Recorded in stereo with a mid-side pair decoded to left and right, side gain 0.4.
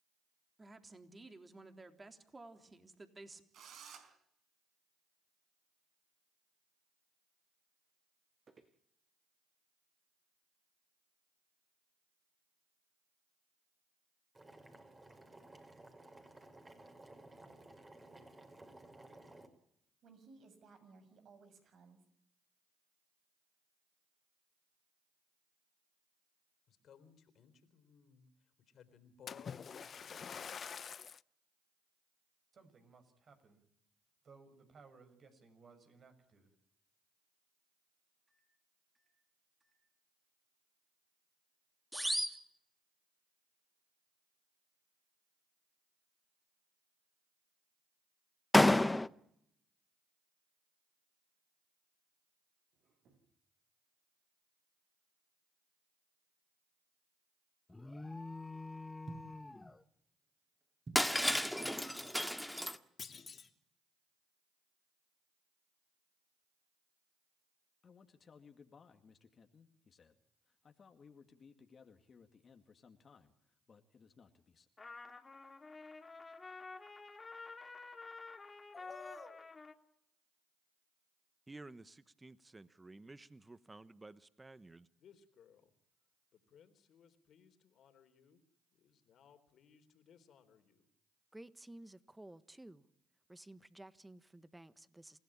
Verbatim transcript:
Perhaps indeed it was one of their best qualities that they... Sp- When he is that near, he always comes. Was going to enter the room which had been barred. Something must happen, though the power of guessing was inactive. I want to tell you goodbye, Mister Kenton, he said. I thought we were to be together here at the inn for some time, but it is not to be so. Here in the sixteenth century, missions were founded by the Spaniards. This girl, the prince who was pleased to honor you, is now pleased to dishonor you. Great seams of coal, too, were seen projecting from the banks of this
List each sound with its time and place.
0.6 s a woman speaking: 20° right, 3.5 m
3.5 s a drill: 70° right, 4.5 m
8.5 s footsteps: 45° right, 4 m
14.3 s boiling: 15° right, 5.5 m
20.0 s a woman speaking: 60° right, 7.5 m
26.7 s a woman speaking: 70° left, 4 m
29.3 s a splash: 55° left, 0.6 m
32.5 s a man speaking: 50° right, 7 m
38.3 s a microwave: 20° right, 9.5 m
41.9 s a siren: straight ahead, 3 m
48.5 s a door slam: 20° left, 0.9 m
52.7 s a squeak: 65° right, 9.5 m
57.7 s an alarm: 20° left, 1.3 m
59.1 s a thud: 35° right, 10 m
61.0 s breaking glass: 5° left, 1.6 m
63.0 s a clunk: 45° left, 3 m
67.8 s a man speaking: 50° left, 2 m
74.8 s a trumpet: 35° left, 2.5 m
78.7 s a bird: 40° left, 3.5 m
81.5 s a man speaking: 15° right, 1.1 m
85.0 s a man speaking: 70° left, 3.5 m
91.3 s a woman speaking: 5° right, 1.5 m